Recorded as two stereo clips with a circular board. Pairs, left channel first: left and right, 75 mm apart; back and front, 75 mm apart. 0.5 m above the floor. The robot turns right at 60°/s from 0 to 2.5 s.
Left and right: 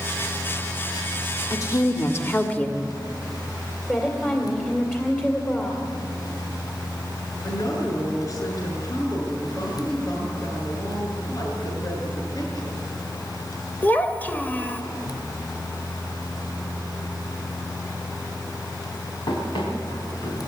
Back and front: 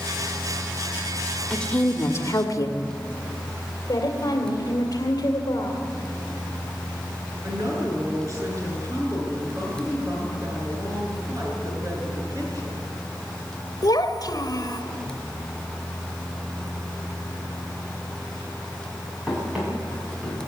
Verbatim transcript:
I came here to help you. Reddit finally can return to the girl. Another will send him through the roof, but we bumped down the long flight that led to the kitchen. Your turn.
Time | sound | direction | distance
1.5 | a woman speaking | 100° left | 1.6 m
3.9 | a woman speaking | 150° left | 2.5 m
7.4 | a woman speaking | 45° left | 7 m
13.8 | a child speaking | 155° left | 1.3 m
19.3 | running footsteps | 75° left | 8 m